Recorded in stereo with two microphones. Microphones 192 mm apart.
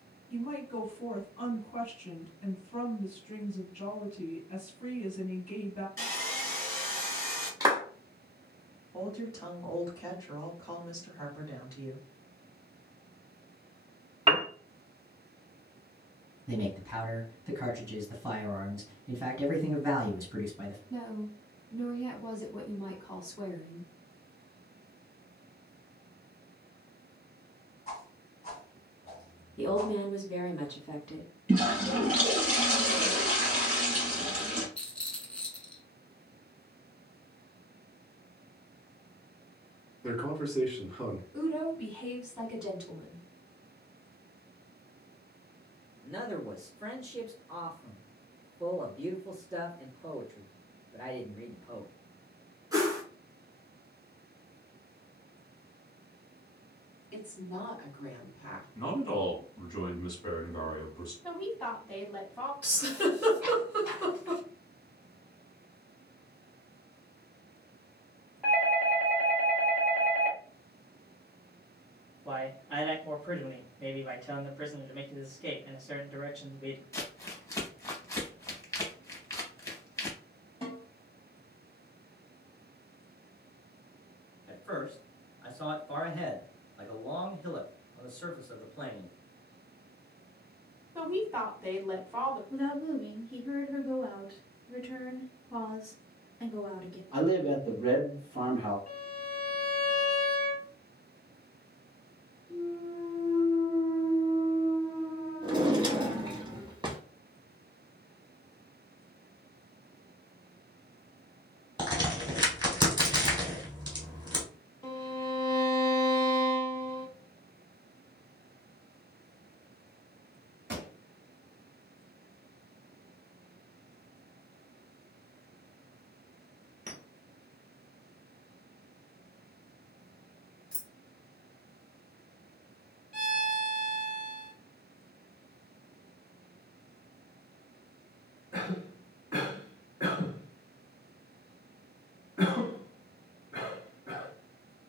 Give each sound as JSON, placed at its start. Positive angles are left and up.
{"t": 0.3, "sound": "a woman speaking", "side_deg": 30, "distance_m": 1.8}
{"t": 6.0, "sound": "sawing", "side_deg": -45, "distance_m": 2.0}
{"t": 7.6, "sound": "a clap", "side_deg": -20, "distance_m": 0.8}
{"t": 8.9, "sound": "a woman speaking", "side_deg": 20, "distance_m": 1.1}
{"t": 14.3, "sound": "a piano", "side_deg": -25, "distance_m": 0.6}
{"t": 16.5, "sound": "a man speaking", "side_deg": -15, "distance_m": 1.7}
{"t": 20.9, "sound": "a woman speaking", "side_deg": 20, "distance_m": 1.2}
{"t": 27.9, "sound": "a whoosh", "side_deg": 35, "distance_m": 1.4}
{"t": 29.6, "sound": "a woman speaking", "side_deg": 30, "distance_m": 1.3}
{"t": 31.5, "sound": "a toilet flushing", "side_deg": -45, "distance_m": 1.2}
{"t": 34.8, "sound": "a rattle", "side_deg": 5, "distance_m": 0.5}
{"t": 40.0, "sound": "a man speaking", "side_deg": 0, "distance_m": 1.4}
{"t": 41.3, "sound": "a woman speaking", "side_deg": -5, "distance_m": 2.0}
{"t": 46.0, "sound": "a man speaking", "side_deg": -5, "distance_m": 1.8}
{"t": 52.7, "sound": "a whoosh", "side_deg": -20, "distance_m": 1.1}
{"t": 57.1, "sound": "a woman speaking", "side_deg": 10, "distance_m": 1.5}
{"t": 58.8, "sound": "a man speaking", "side_deg": 20, "distance_m": 1.2}
{"t": 61.2, "sound": "a woman speaking", "side_deg": 5, "distance_m": 1.2}
{"t": 62.6, "sound": "a giggle", "side_deg": -10, "distance_m": 2.0}
{"t": 68.4, "sound": "a doorbell", "side_deg": -5, "distance_m": 1.7}
{"t": 72.2, "sound": "a man speaking", "side_deg": 0, "distance_m": 1.4}
{"t": 76.9, "sound": "crumpling", "side_deg": 15, "distance_m": 0.7}
{"t": 80.6, "sound": "a snare drum", "side_deg": -30, "distance_m": 1.6}
{"t": 84.5, "sound": "a man speaking", "side_deg": 5, "distance_m": 1.8}
{"t": 91.0, "sound": "a woman speaking", "side_deg": -10, "distance_m": 1.0}
{"t": 92.5, "sound": "a woman speaking", "side_deg": -5, "distance_m": 1.3}
{"t": 97.1, "sound": "a man speaking", "side_deg": -25, "distance_m": 1.5}
{"t": 98.9, "sound": "a violin", "side_deg": -30, "distance_m": 1.4}
{"t": 102.5, "sound": "a clunk", "side_deg": -30, "distance_m": 1.1}
{"t": 105.4, "sound": "a drawer", "side_deg": -25, "distance_m": 0.6}
{"t": 111.8, "sound": "a crack", "side_deg": -25, "distance_m": 1.0}
{"t": 114.8, "sound": "a violin", "side_deg": 15, "distance_m": 0.7}
{"t": 120.7, "sound": "a pop", "side_deg": -70, "distance_m": 0.7}
{"t": 126.9, "sound": "a clink", "side_deg": -45, "distance_m": 1.0}
{"t": 130.7, "sound": "keys jangling", "side_deg": 5, "distance_m": 0.8}
{"t": 133.1, "sound": "a violin", "side_deg": -45, "distance_m": 0.5}
{"t": 138.5, "sound": "a cough", "side_deg": -20, "distance_m": 1.9}